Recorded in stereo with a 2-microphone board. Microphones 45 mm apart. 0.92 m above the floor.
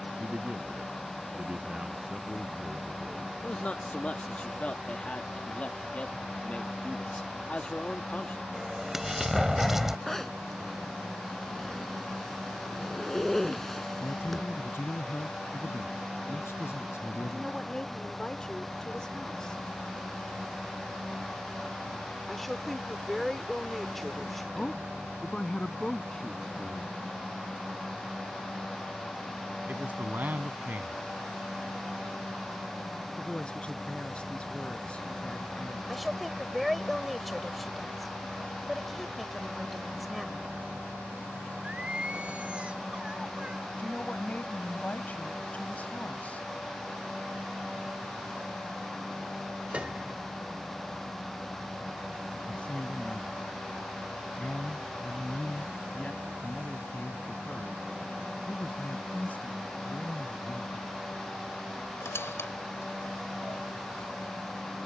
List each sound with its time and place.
0.2 s a man speaking: 25° right (ahead or behind)
3.4 s a man speaking: 30° left (ahead or behind)
8.5 s an explosion: 10° right (ahead or behind)
10.1 s a zipper: 5° left (ahead or behind)
14.0 s a man speaking: 70° left (ahead or behind)
17.3 s a woman speaking: 20° left (ahead or behind)
22.3 s a woman speaking: 5° left (ahead or behind)
24.6 s a man speaking: 15° left (ahead or behind)
29.7 s a man speaking: 45° right (ahead or behind)
33.2 s a woman speaking: 25° left (ahead or behind)
35.9 s a woman speaking: centre (ahead or behind)
41.6 s singing: 25° right (ahead or behind)
43.8 s a woman speaking: 35° left (ahead or behind)
49.7 s a piano: 30° right (ahead or behind)
52.5 s a man speaking: 30° left (ahead or behind)
58.5 s a man speaking: 35° left (ahead or behind)
62.0 s a squeak: 85° left